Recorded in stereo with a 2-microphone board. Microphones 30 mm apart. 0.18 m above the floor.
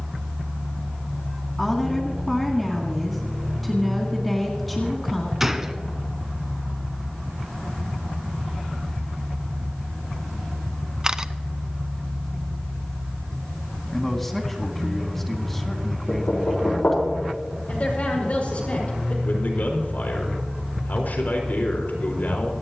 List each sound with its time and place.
1.6 s a woman speaking: 5° left (ahead or behind), 1.9 m
5.4 s a gunshot: 10° right (ahead or behind), 0.9 m
11.0 s a camera shutter: 20° right (ahead or behind), 0.5 m
13.9 s a man speaking: 10° left (ahead or behind), 1.6 m
16.1 s knocking: 80° left, 7 m
17.7 s a man speaking: 50° left (ahead or behind), 5 m
19.2 s a man speaking: 75° left (ahead or behind), 4.5 m